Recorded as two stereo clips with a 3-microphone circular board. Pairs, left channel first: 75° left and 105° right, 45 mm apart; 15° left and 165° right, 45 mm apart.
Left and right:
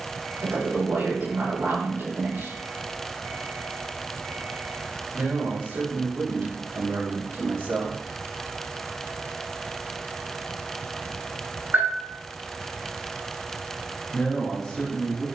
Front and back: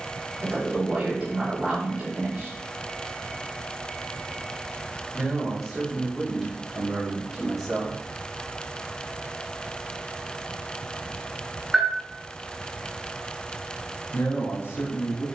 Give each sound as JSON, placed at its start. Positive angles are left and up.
{"t": 0.4, "sound": "a woman speaking", "azimuth_deg": -90, "distance_m": 5.0}
{"t": 5.1, "sound": "a man speaking", "azimuth_deg": -75, "distance_m": 6.5}
{"t": 11.7, "sound": "a bell", "azimuth_deg": -80, "distance_m": 4.0}
{"t": 14.1, "sound": "a man speaking", "azimuth_deg": 0, "distance_m": 3.5}